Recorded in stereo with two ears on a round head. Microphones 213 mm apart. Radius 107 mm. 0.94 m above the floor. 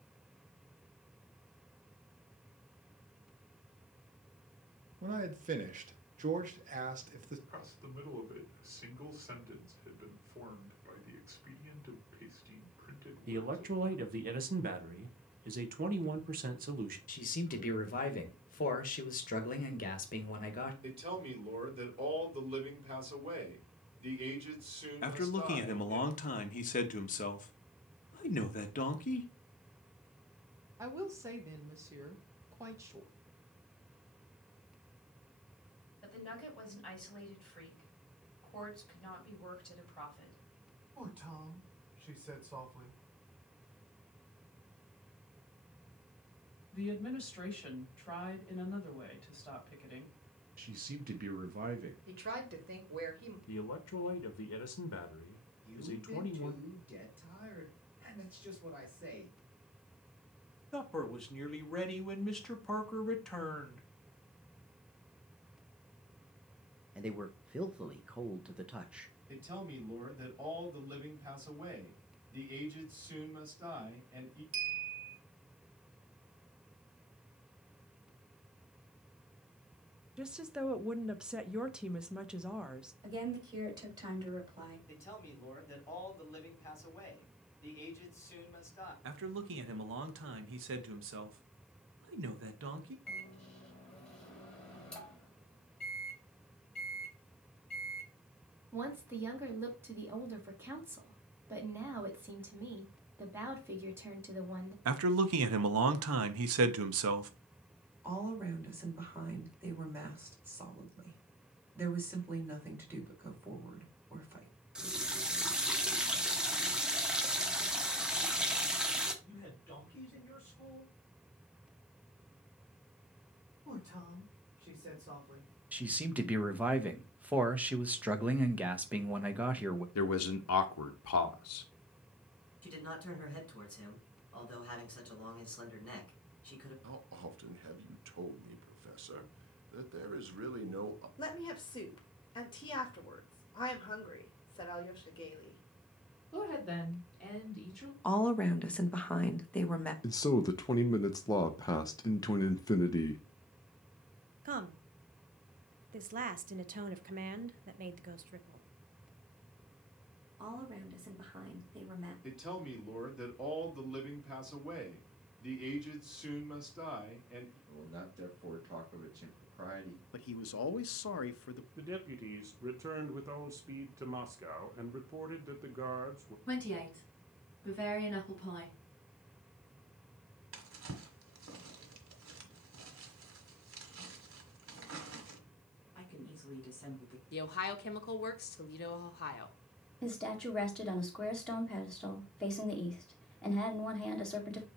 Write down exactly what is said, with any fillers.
When I had finished, George asked if the... Across the middle of it, a single sentence had been formed by the expedient of pasting printed... The electrolyte of the Edison battery is a twenty-one percent solution. She seemed to be reviving, for she was struggling and gasping when I got... They tell me, Lord, that all the living pass away. The aged soon... After looking at him a long time, he said to himself, I know that donkey. I will say then, monsieur, quite short. But the Nugget was an isolated freak. Quartz could not be worked at a profit. Poor Tom, she said softly. The administration tried in another way to stop picketing. She seemed to be reviving. He tried to think where he... The electrolyte of the Edison battery is a twenty-one... You get tired. And that's just what I say. Supper was nearly ready when Mister Parker returned. And they were filthily cold to the touch. They tell me, Lord, that all the living pass away. The aged soon must die, and eat... Just as though it wouldn't upset your team as much as ours. Again, the curate took time to reply. They tell me, Lord, that all the living pass away. The aged soon must die. After looking at him a long time, he said to himself, I know that donkey. Once the younger looked to the older for counsel, but now it seemed to me the bowed figure turned to the one. After looking at him a long time, he said to himself, all around us and behind, they were massed solidly. There was simply nothing to do but go forward or fight. You had donkeys in your school? Poor Tom, she said softly. She seemed to be reviving, for she was struggling and gasping when I got here. There was an awkward pause. She did not turn her head towards him, although having such a long and slender neck, she could have... How often have you told me, Professor, that there is really no... Let me have soup, and tea afterwards. I am hungry, said Alyosha gaily. Go ahead then, and eat your... All around us and behind, they were met. And so the twenty minutes law passed into an infinity. Come. This last in a tone of command that made the ghost ripple. All around us and behind, they were met. They tell me, Lord, that all the living pass away. The aged soon must die, and... will not therefore talk of its impropriety. But he was always sorry for the... The deputies returned with all speed to Moscow and reported that the guards were... twenty-eight. Bavarian apple pie. I can easily descend with the... The Ohio Chemical Works, Toledo, Ohio. His statue rested on a square stone pedestal facing the east, and had in one hand a serpent of...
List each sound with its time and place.
5.0 s a man speaking: 30° right (ahead or behind), 1.1 m
7.5 s a man speaking: 15° right (ahead or behind), 3.5 m
13.3 s a man speaking: 40° right (ahead or behind), 1.0 m
17.1 s a man speaking: 35° left (ahead or behind), 1.2 m
20.8 s a man speaking: 25° right (ahead or behind), 3 m
25.0 s a man speaking: 35° left (ahead or behind), 0.9 m
30.8 s a woman speaking: 10° right (ahead or behind), 1.0 m
36.0 s a woman speaking: 5° left (ahead or behind), 5 m
41.0 s a man speaking: 5° right (ahead or behind), 5.5 m
46.7 s a woman speaking: 5° left (ahead or behind), 4 m
50.6 s a man speaking: 40° right (ahead or behind), 0.8 m
52.1 s a woman speaking: 40° right (ahead or behind), 2 m
53.5 s a man speaking: 60° left (ahead or behind), 1.0 m
55.6 s a man speaking: 5° right (ahead or behind), 3 m
60.7 s a man speaking: centre (ahead or behind), 1.3 m
67.0 s a man speaking: 5° right (ahead or behind), 0.6 m
69.3 s a man speaking: 10° right (ahead or behind), 4 m
74.5 s a clink: 55° right (ahead or behind), 1.7 m
80.2 s a woman speaking: 5° right (ahead or behind), 0.7 m
83.0 s a woman speaking: 20° right (ahead or behind), 4 m
84.9 s a man speaking: 10° left (ahead or behind), 3 m
89.0 s a man speaking: 55° right (ahead or behind), 1.1 m
93.1 s a microwave: 5° left (ahead or behind), 4 m
98.7 s a woman speaking: 10° right (ahead or behind), 2 m
104.8 s a man speaking: 65° right (ahead or behind), 0.9 m
108.0 s a woman speaking: 10° right (ahead or behind), 3 m
114.8 s a running tap: 5° right (ahead or behind), 1.1 m
119.2 s a man speaking: 10° left (ahead or behind), 3 m
123.7 s a man speaking: 15° right (ahead or behind), 3.5 m
125.7 s a man speaking: 5° right (ahead or behind), 0.9 m
129.9 s a man speaking: 65° left (ahead or behind), 0.8 m
132.6 s a man speaking: 5° left (ahead or behind), 5 m
136.8 s a man speaking: 55° right (ahead or behind), 1.1 m
141.2 s a woman speaking: 20° left (ahead or behind), 1.7 m
146.3 s a woman speaking: centre (ahead or behind), 2.5 m
148.0 s a woman speaking: 5° left (ahead or behind), 1.0 m
150.0 s a man speaking: 15° left (ahead or behind), 0.6 m
154.4 s a woman speaking: 35° right (ahead or behind), 0.6 m
160.4 s a woman speaking: 20° right (ahead or behind), 1.8 m
162.2 s a man speaking: 5° right (ahead or behind), 2 m
167.7 s a man speaking: 15° right (ahead or behind), 1.8 m
170.1 s a man speaking: 60° left (ahead or behind), 0.6 m
171.8 s a man speaking: 15° right (ahead or behind), 0.9 m
176.5 s a woman speaking: 10° left (ahead or behind), 5 m
180.5 s a drawer: 60° right (ahead or behind), 1.6 m
185.9 s a woman speaking: 10° left (ahead or behind), 4 m
187.3 s a woman speaking: 40° left (ahead or behind), 1.0 m
190.0 s a woman speaking: 5° left (ahead or behind), 1.9 m